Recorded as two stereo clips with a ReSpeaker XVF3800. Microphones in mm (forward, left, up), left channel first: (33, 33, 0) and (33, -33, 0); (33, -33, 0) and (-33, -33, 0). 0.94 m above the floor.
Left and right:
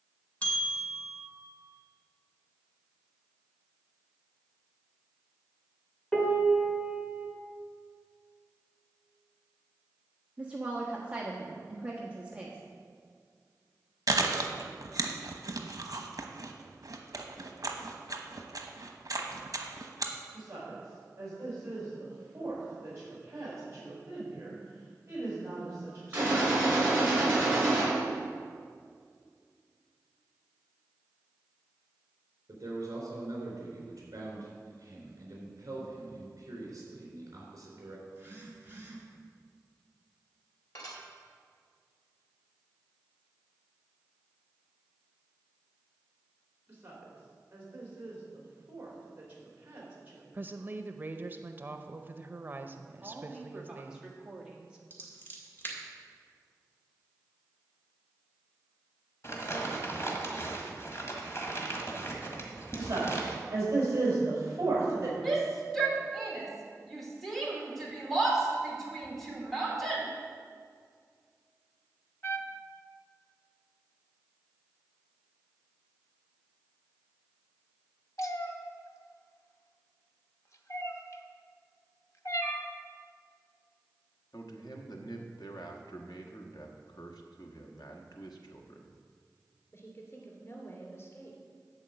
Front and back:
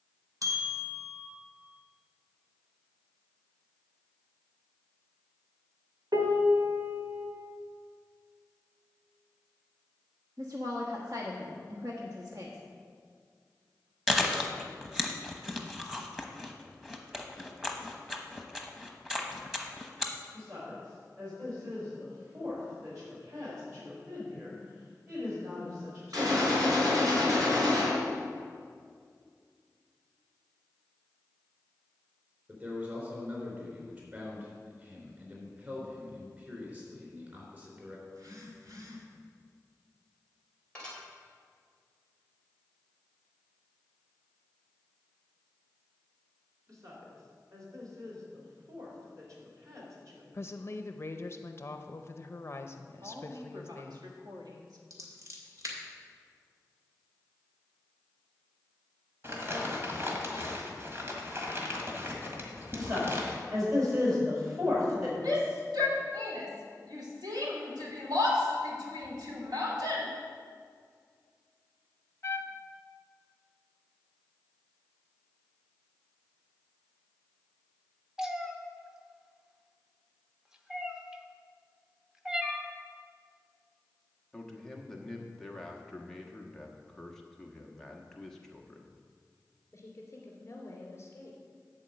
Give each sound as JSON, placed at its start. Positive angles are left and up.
{"t": 0.4, "sound": "a bell", "azimuth_deg": 160, "distance_m": 2.0}
{"t": 6.1, "sound": "a piano", "azimuth_deg": 170, "distance_m": 1.6}
{"t": 10.4, "sound": "a woman speaking", "azimuth_deg": -160, "distance_m": 1.2}
{"t": 14.1, "sound": "chewing", "azimuth_deg": -95, "distance_m": 1.1}
{"t": 20.3, "sound": "a woman speaking", "azimuth_deg": -140, "distance_m": 4.5}
{"t": 26.1, "sound": "a gunshot", "azimuth_deg": -150, "distance_m": 4.5}
{"t": 32.5, "sound": "a man speaking", "azimuth_deg": -120, "distance_m": 4.0}
{"t": 38.1, "sound": "a phone buzzing", "azimuth_deg": -145, "distance_m": 2.0}
{"t": 40.8, "sound": "dishes clattering", "azimuth_deg": 75, "distance_m": 3.0}
{"t": 46.7, "sound": "a woman speaking", "azimuth_deg": -150, "distance_m": 3.5}
{"t": 50.3, "sound": "a woman speaking", "azimuth_deg": -35, "distance_m": 0.6}
{"t": 53.0, "sound": "a woman speaking", "azimuth_deg": -165, "distance_m": 1.8}
{"t": 54.9, "sound": "scissors", "azimuth_deg": 145, "distance_m": 2.0}
{"t": 59.2, "sound": "crumpling", "azimuth_deg": 135, "distance_m": 1.6}
{"t": 62.8, "sound": "a woman speaking", "azimuth_deg": -140, "distance_m": 4.5}
{"t": 65.2, "sound": "a shout", "azimuth_deg": 180, "distance_m": 2.5}
{"t": 72.2, "sound": "a trumpet", "azimuth_deg": 40, "distance_m": 0.6}
{"t": 78.2, "sound": "a cat meowing", "azimuth_deg": 105, "distance_m": 0.7}
{"t": 84.3, "sound": "a man speaking", "azimuth_deg": 85, "distance_m": 1.2}
{"t": 89.7, "sound": "a woman speaking", "azimuth_deg": 45, "distance_m": 2.5}